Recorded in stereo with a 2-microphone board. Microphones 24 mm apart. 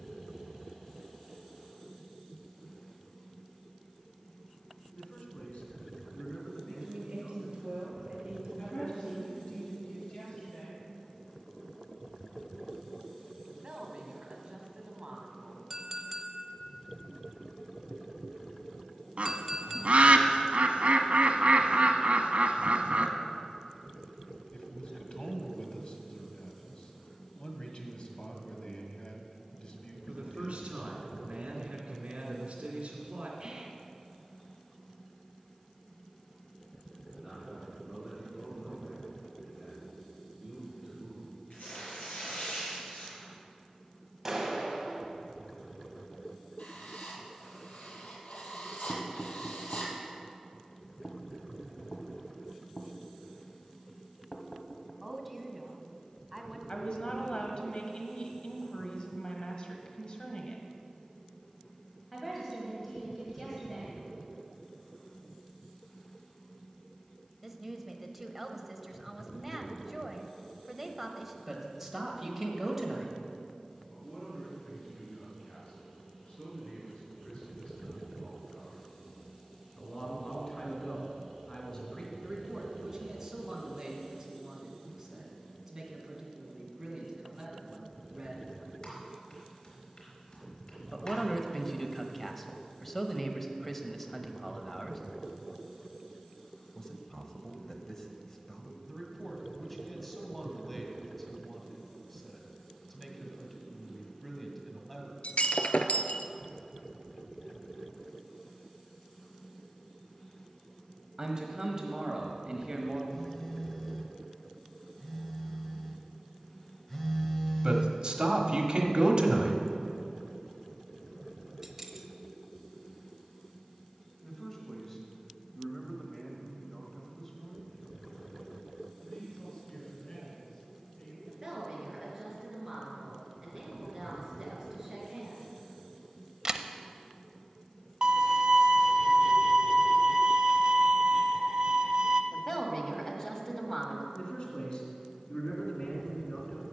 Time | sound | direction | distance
4.9 | a man speaking | 60° left (ahead or behind) | 2.5 m
6.7 | a woman speaking | 45° right (ahead or behind) | 2 m
8.6 | a woman speaking | 70° left (ahead or behind) | 3.5 m
13.5 | a woman speaking | 45° right (ahead or behind) | 1.9 m
15.7 | a clink | 15° right (ahead or behind) | 1.0 m
19.2 | a bird | 65° right (ahead or behind) | 0.8 m
24.5 | a man speaking | 40° left (ahead or behind) | 1.6 m
30.1 | a man speaking | 50° right (ahead or behind) | 2.5 m
33.4 | whispering | 35° right (ahead or behind) | 1.6 m
37.1 | a man speaking | 10° left (ahead or behind) | 3.5 m
41.5 | tearing paper | 75° left (ahead or behind) | 4.5 m
44.2 | a clap | 15° right (ahead or behind) | 1.8 m
46.6 | writing | 65° left (ahead or behind) | 2 m
48.9 | knocking | 30° left (ahead or behind) | 1.0 m
55.0 | a woman speaking | centre (ahead or behind) | 1.7 m
56.7 | a woman speaking | 40° left (ahead or behind) | 1.4 m
62.1 | a woman speaking | 5° left (ahead or behind) | 1.8 m
67.4 | a woman speaking | 5° right (ahead or behind) | 0.9 m
71.5 | a man speaking | 10° right (ahead or behind) | 1.6 m
73.9 | a man speaking | 40° left (ahead or behind) | 4 m
79.8 | a man speaking | 35° left (ahead or behind) | 3 m
82.2 | a man speaking | 20° right (ahead or behind) | 2.5 m
88.8 | typing on a keyboard | 40° left (ahead or behind) | 4 m
90.9 | a man speaking | 10° left (ahead or behind) | 1.0 m
96.8 | a man speaking | 20° left (ahead or behind) | 1.2 m
98.8 | a man speaking | 10° left (ahead or behind) | 1.9 m
105.2 | breaking glass | 65° left (ahead or behind) | 0.6 m
111.2 | a man speaking | 30° right (ahead or behind) | 1.2 m
113.1 | a phone buzzing | 15° left (ahead or behind) | 0.9 m
117.6 | a man speaking | 40° right (ahead or behind) | 1.2 m
121.6 | keys jangling | 15° right (ahead or behind) | 0.9 m
124.2 | a man speaking | 15° left (ahead or behind) | 1.3 m
129.0 | a man speaking | 40° left (ahead or behind) | 4 m
131.3 | a woman speaking | 15° right (ahead or behind) | 4 m
136.4 | a camera shutter | 25° right (ahead or behind) | 0.6 m
138.0 | a violin | 30° right (ahead or behind) | 0.8 m
142.3 | a woman speaking | 25° left (ahead or behind) | 1.7 m
144.1 | a man speaking | 45° left (ahead or behind) | 2 m